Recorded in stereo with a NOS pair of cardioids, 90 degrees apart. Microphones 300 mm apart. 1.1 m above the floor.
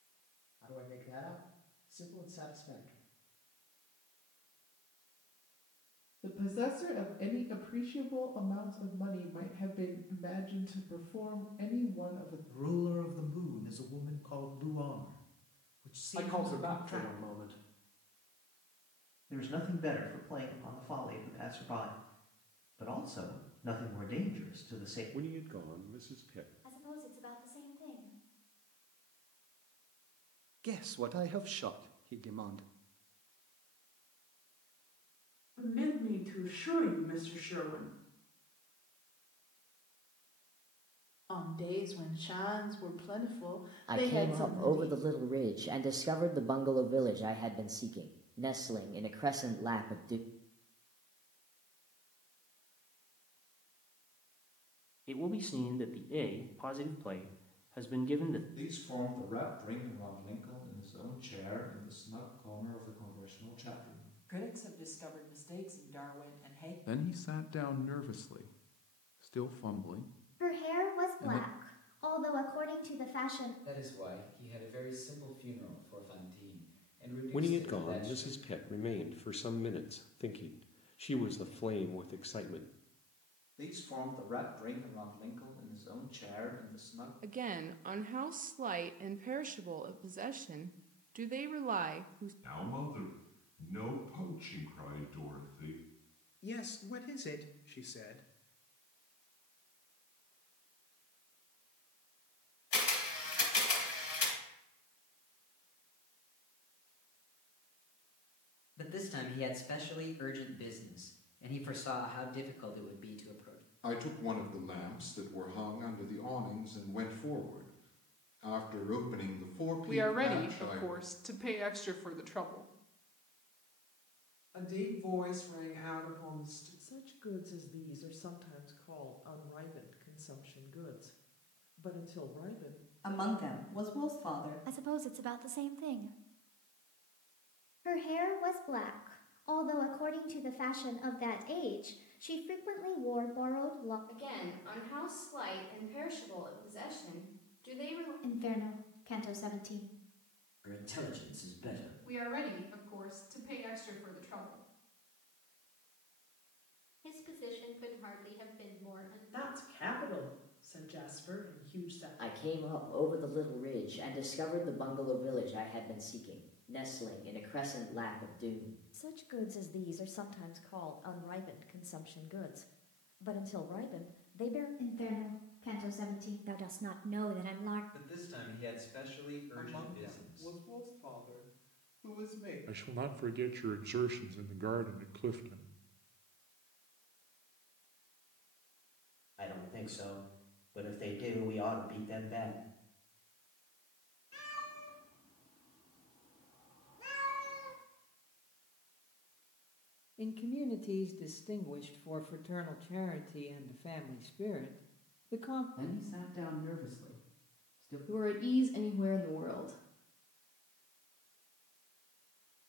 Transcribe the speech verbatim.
How do I make that up? Simple and satisfactory. The possessor of any appreciable amount of money might have been imagined to perform any one of the... The ruler of the moon is a woman called Luar, which seems... I called her back for one moment. There is nothing better for playing upon the folly of the passerby, but also nothing more dangerous to the safe. When he had gone, Missus Pitt... I suppose it's about the same thing. Guess what I have shot, he demanded. Permit me to assure you, Mister Sherwin. On days when shans were plentiful, I they came had up over the little ridge and discovered the bungalow village I had been seeking, nestling in a crescent lap of dew. It will be seen that the A positive play has been given the... These form the wrap ring around Lincoln in his own chair in the snug corner of the Congressional Chapter. Critics have discovered mistakes in Darwin and Hay. Then he sat down nervously, still fumbling. Her hair was black, it... although according to the fashion... That is why he had a very simple funeral for Fantine. And when he had gone, Missus Pitt remained for some minutes, thinking. She was aflame with excitement. These formed the wrap ring around Lincoln in his own chair in the snug... Again, on how slight and perishable a possession do they rely whose... Now, mother, no poaching, cried Dorothy. Yes, what is it? She said. But this time he had specially urgent business, and he foresaw how difficult it would be to approach. I took one of the lamps that were hung under the awnings and went forward. After opening the four-peak We are ready, hatch, of I... course, to pay extra for the trouble. A deep voice rang out upon the st- Such goods as these are sometimes called unripened consumption goods. But until ripened... Among them was Will's father. I suppose it's about the same thing. Her hair was black, although according to the fashion of that age, she frequently wore borrowed long... Again, on how slight and perishable a possession do they... Re- Inferno, Canto seventeen. Her intelligence is better. We are ready, of course, to pay extra for the trouble. His position could hardly have been more... Un- That's capital, said Jasper in huge satisfaction. I came up over the little ridge and discovered the bungalow village I had been seeking, nestling in a crescent lap of dew. Such goods as these are sometimes called unripened consumption goods, but until ripened, they bear... Inferno, Canto seventeen. Thou dost not know that I'm large. But this time he had specially urgent Among business. Was Will's father, who was me. I shall not forget your exertions in the garden at Clifton. I don't think so, but if they do, we ought to beat them bad. In communities distinguished for fraternal charity and the family spirit, the comp... Then he sat down nervously. Still, you are at ease anywhere in the world.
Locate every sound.
0.6 s a man speaking: 65° left, 1.5 m
6.2 s a woman speaking: 25° left, 1.2 m
12.5 s a man speaking: 60° left, 1.6 m
16.1 s a man speaking: 15° left, 1.4 m
19.3 s a man speaking: 10° left, 1.8 m
25.1 s a man speaking: 30° right, 0.5 m
26.6 s a woman speaking: 60° left, 3 m
30.6 s a man speaking: 50° right, 0.6 m
35.6 s a woman speaking: 40° left, 3 m
41.3 s a woman speaking: 15° left, 1.5 m
43.9 s a man speaking: 15° right, 0.5 m
55.1 s a man speaking: 5° left, 0.8 m
58.5 s a man speaking: 25° left, 3.5 m
64.3 s a woman speaking: 10° left, 1.7 m
66.9 s a man speaking: 50° left, 0.6 m
70.4 s a woman speaking: 40° left, 1.0 m
73.7 s a man speaking: 65° left, 3.5 m
77.3 s a man speaking: 20° left, 0.6 m
83.6 s a man speaking: 45° left, 2 m
87.2 s a woman speaking: 30° right, 0.5 m
92.4 s a man speaking: 65° left, 3.5 m
96.4 s a man speaking: 35° left, 0.9 m
102.7 s a camera shutter: 50° left, 3.5 m
108.8 s a man speaking: 65° left, 1.5 m
113.8 s a man speaking: 45° left, 1.8 m
119.9 s a woman speaking: straight ahead, 1.0 m
124.5 s a woman speaking: 65° left, 3 m
126.8 s a woman speaking: 50° left, 1.0 m
133.0 s a woman speaking: 15° left, 2.5 m
134.7 s a woman speaking: 65° right, 0.6 m
137.8 s a woman speaking: 30° left, 0.9 m
144.1 s a woman speaking: 25° left, 2.5 m
148.2 s a woman speaking: 60° left, 1.3 m
150.6 s a man speaking: 55° left, 3 m
152.1 s a woman speaking: 60° left, 3.5 m
157.0 s a woman speaking: 20° left, 3 m
159.3 s a woman speaking: 50° left, 3 m
162.2 s a man speaking: 40° left, 2.0 m
168.9 s a woman speaking: 70° left, 0.8 m
174.8 s a woman speaking: 50° left, 1.4 m
176.5 s a woman speaking: 30° right, 0.6 m
177.9 s a man speaking: 60° left, 3 m
179.6 s a woman speaking: 35° left, 2 m
182.7 s a man speaking: 35° right, 0.7 m
189.4 s a man speaking: 30° left, 2.5 m
194.3 s a cat meowing: 20° left, 3 m
200.2 s a man speaking: 20° left, 0.7 m
205.8 s a man speaking: 15° left, 2.5 m
208.1 s a woman speaking: 25° left, 0.8 m